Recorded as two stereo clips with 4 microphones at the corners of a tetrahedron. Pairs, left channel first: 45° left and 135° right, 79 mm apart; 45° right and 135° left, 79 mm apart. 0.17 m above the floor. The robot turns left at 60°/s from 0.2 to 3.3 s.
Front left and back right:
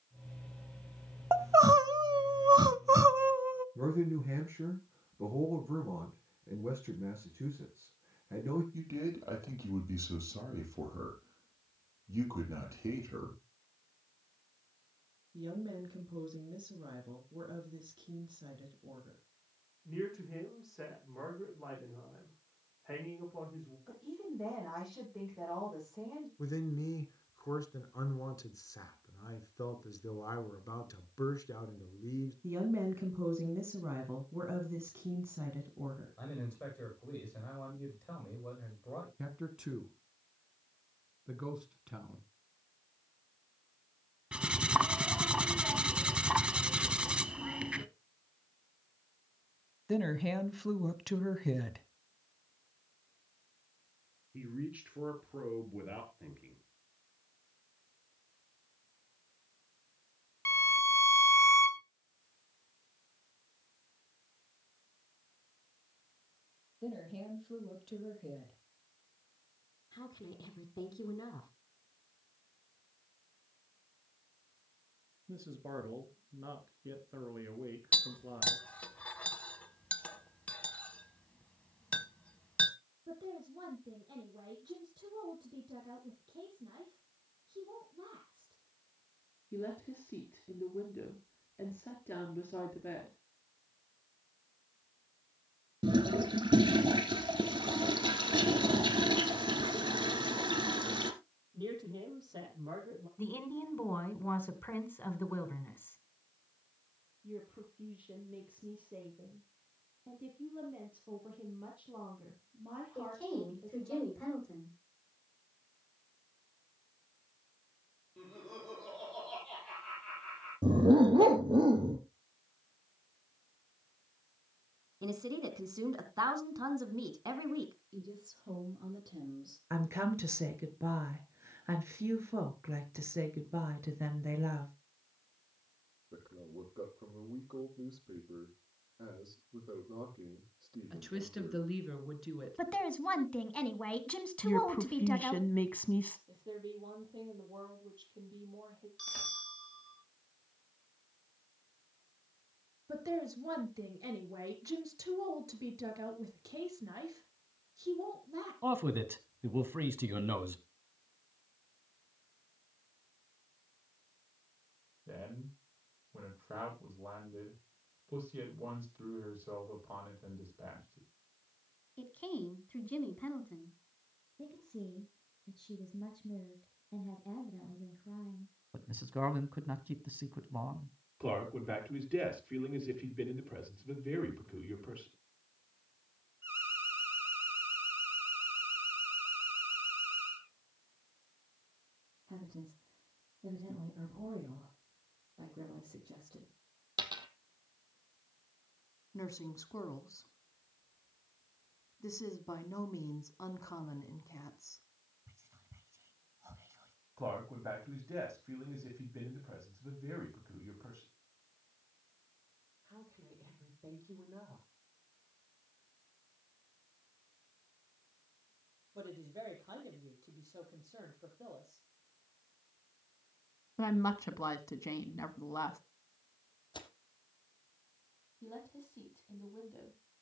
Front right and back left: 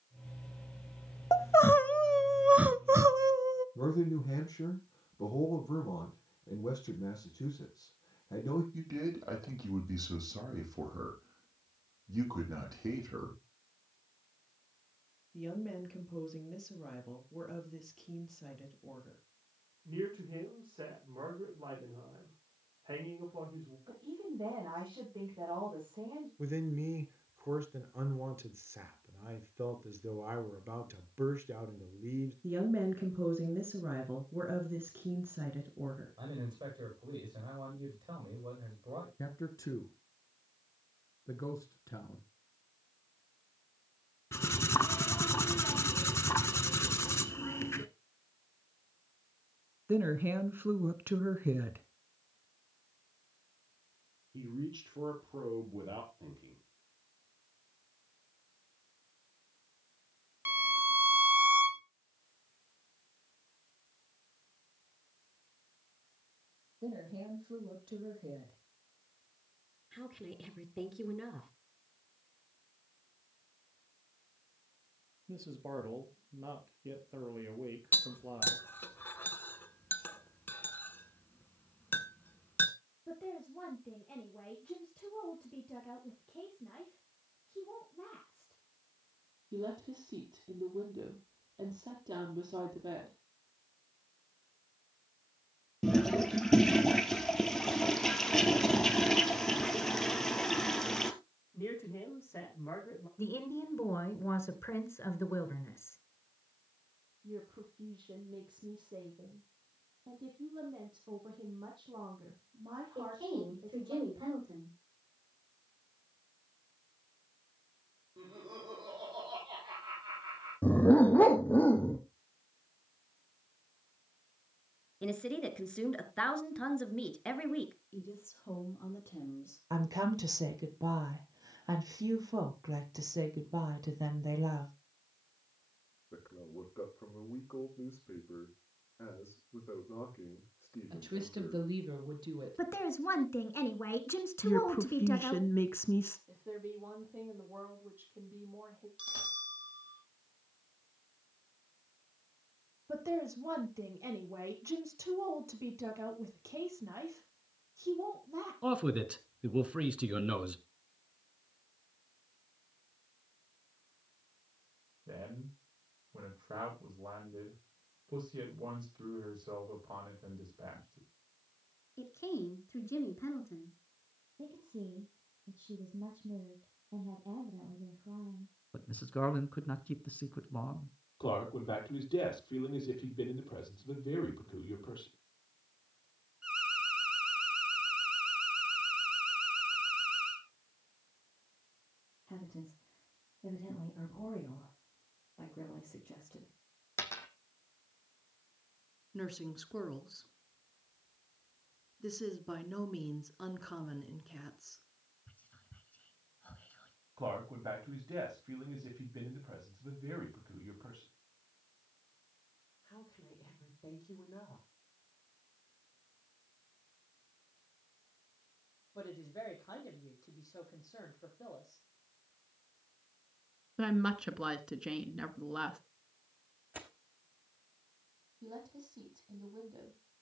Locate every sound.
1.3 s crying: 80° right, 0.5 m; by 3.6 s 160° left, 0.5 m
3.8 s a man speaking: 80° right, 3 m
8.7 s a man speaking: 175° left, 5 m
15.3 s a woman speaking: 130° right, 3.5 m
19.9 s a man speaking: 140° left, 8.5 m
23.9 s a woman speaking: 140° left, 9.5 m
26.4 s a man speaking: 85° left, 2 m
32.4 s a woman speaking: straight behind, 2 m
36.2 s a man speaking: 120° left, 10 m
39.2 s a man speaking: 55° right, 1.4 m
44.3 s cutlery clinking: 65° right, 0.7 m
49.9 s a woman speaking: 135° left, 1.1 m
54.3 s a man speaking: 155° left, 4 m
60.5 s a violin: 85° left, 0.6 m
66.8 s a woman speaking: 135° left, 5.5 m
69.9 s a woman speaking: 55° left, 1.6 m
75.3 s a man speaking: straight behind, 3 m
77.9 s tapping: 10° right, 1.0 m
83.1 s a woman speaking: 120° right, 3 m
89.5 s a woman speaking: 110° left, 3 m
95.8 s a toilet flushing: 130° right, 1.5 m
101.5 s a man speaking: 105° right, 6.5 m
103.2 s a woman speaking: 5° right, 2 m
107.2 s a woman speaking: 155° left, 4 m
113.0 s a woman speaking: 125° left, 10 m
118.2 s laughter: 125° left, 7 m
120.6 s a dog barking: 115° right, 1.8 m
125.0 s a woman speaking: 120° right, 2.5 m
127.9 s a woman speaking: 105° right, 4.5 m
129.7 s a woman speaking: 170° left, 2.5 m
136.1 s a man speaking: 110° right, 7.5 m
140.9 s a woman speaking: 140° left, 3 m
142.6 s a woman speaking: 20° right, 1.7 m
144.4 s a woman speaking: 10° right, 1.2 m
146.3 s a woman speaking: 160° right, 5 m
149.0 s a bell: 130° left, 7.5 m
152.9 s a woman speaking: 175° right, 3.5 m
158.6 s a man speaking: 165° right, 1.2 m
165.1 s a man speaking: 155° left, 8.5 m
172.0 s a woman speaking: 15° right, 1.9 m
174.4 s a woman speaking: 130° left, 3.5 m
178.7 s a man speaking: 90° right, 1.1 m
181.2 s a man speaking: 55° right, 4.5 m
186.4 s an alarm: 155° right, 2.5 m
192.3 s a woman speaking: 115° right, 4 m
197.0 s a dropped coin: 105° right, 1.4 m
199.1 s a woman speaking: 45° left, 1.6 m
205.3 s whispering: 105° right, 1.2 m
207.2 s a man speaking: 170° left, 7.5 m
212.8 s a woman speaking: 85° right, 6.5 m
218.9 s a woman speaking: 90° right, 5.5 m
223.8 s a woman speaking: 60° left, 1.3 m
226.7 s tearing paper: 70° left, 1.3 m
228.4 s a woman speaking: 110° left, 6 m